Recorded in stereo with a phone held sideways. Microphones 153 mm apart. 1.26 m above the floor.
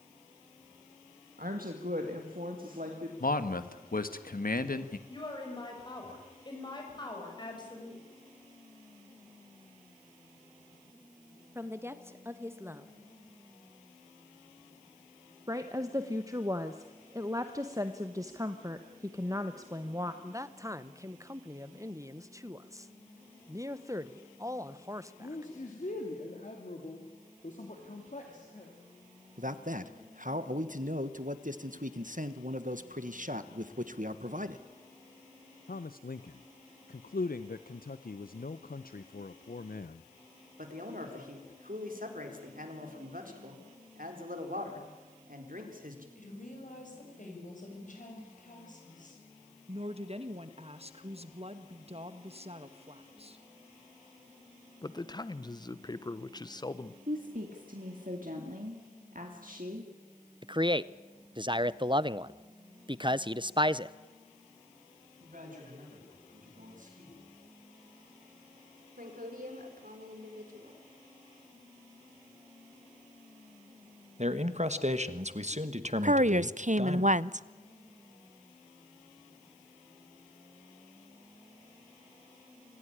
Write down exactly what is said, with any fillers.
Arms are good, and Florence is like the... Monmouth was to command an... You are in my power. In my power, absolute. From the depths of his love. Bright as the future was, it lacked a sense of discomfort. He could not explain why. From that time came a company of Indians to us, near thirty, all on horseback. Yours is very admirable, though somewhat complex. Without that, how are we to know to what distance we can send one of those pretty shot with which we are provided? Thomas Lincoln, concluding that Kentucky was no country for a poor man. But the owner of the heap coolly separates the animal from the vegetable, adds a little water, and drinks his... Did you realize the fables of enchanted castles? Nor did anyone ask whose blood bedaubed the saddle flaps. But the Times is a paper which is seldom... Who speaks to me so gently? Asked she. The Create desireth the loving one, because he despiseth. Their incrustations we soon determined Couriers to be came diamond. and went.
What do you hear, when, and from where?
1.4 s a woman speaking: 85° right, 1.7 m; by 3.1 s 70° right (ahead or behind), 2.5 m
3.2 s a man speaking: 80° left, 1.4 m
5.1 s a woman speaking: 30° left (ahead or behind), 6 m
11.6 s a woman speaking: 15° right (ahead or behind), 1.8 m
15.5 s a woman speaking: 25° right (ahead or behind), 0.9 m
20.2 s a man speaking: 20° right (ahead or behind), 1.0 m
25.2 s a man speaking: 60° left (ahead or behind), 3 m
29.4 s a man speaking: 65° right (ahead or behind), 1.4 m
35.7 s a man speaking: 90° left, 0.6 m
40.6 s a man speaking: 70° right (ahead or behind), 4 m
46.1 s a woman speaking: 60° left (ahead or behind), 7 m
49.7 s a woman speaking: 45° right (ahead or behind), 1.7 m
54.8 s a man speaking: 30° left (ahead or behind), 1.0 m
57.1 s a woman speaking: 70° right (ahead or behind), 2.5 m
60.4 s a man speaking: 35° right (ahead or behind), 0.6 m
65.2 s a man speaking: 70° right (ahead or behind), 9 m
69.0 s a woman speaking: 80° right, 5 m
74.2 s a man speaking: 50° right (ahead or behind), 1.3 m
76.0 s a woman speaking: 60° right (ahead or behind), 0.5 m